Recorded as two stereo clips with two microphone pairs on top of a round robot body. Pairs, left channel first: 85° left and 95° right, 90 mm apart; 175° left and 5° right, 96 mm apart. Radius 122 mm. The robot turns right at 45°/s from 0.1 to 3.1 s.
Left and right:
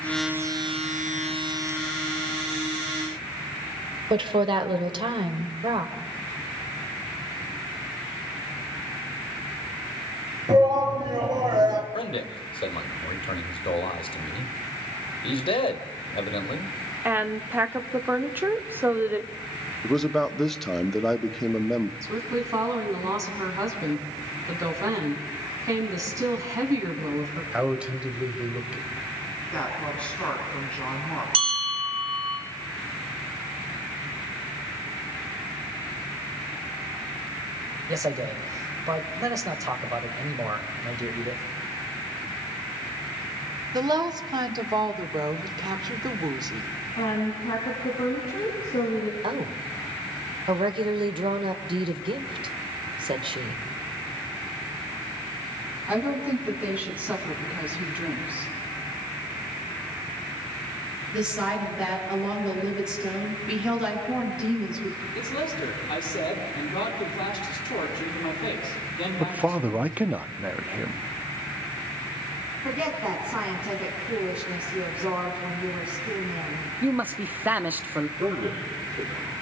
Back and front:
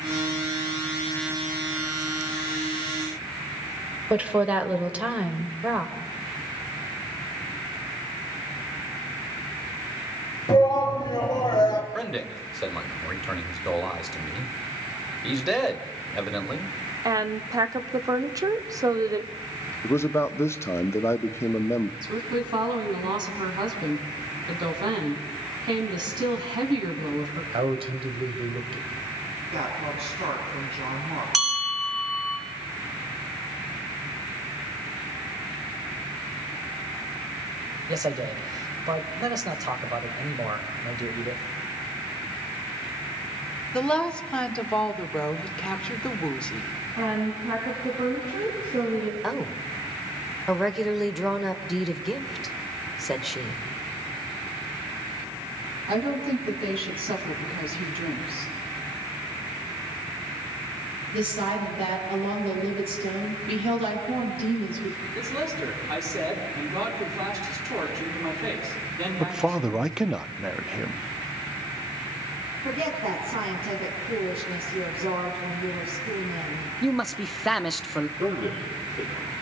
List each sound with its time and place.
4.1 s a woman speaking: 80° right, 2.5 m
10.5 s a shout: 140° right, 3 m
11.9 s a man speaking: 85° left, 2 m
17.1 s a woman speaking: 40° right, 1.5 m
19.8 s a man speaking: 175° left, 0.9 m
22.0 s a woman speaking: 45° right, 4.5 m
27.5 s a man speaking: 20° right, 2.5 m
29.5 s a man speaking: 5° left, 7.5 m
31.3 s a bell: 95° right, 3.5 m
37.9 s a man speaking: 50° right, 3 m
43.7 s a woman speaking: 105° right, 2.0 m
47.0 s a woman speaking: 40° left, 5.5 m
49.2 s a woman speaking: 95° right, 1.9 m
55.9 s a woman speaking: 25° right, 5.5 m
61.1 s a woman speaking: 15° right, 9 m
65.2 s a man speaking: 50° left, 7 m
69.2 s a man speaking: 70° right, 0.7 m
72.6 s a woman speaking: 20° right, 5 m
76.8 s a man speaking: 90° right, 0.9 m
78.2 s a man speaking: 50° right, 9 m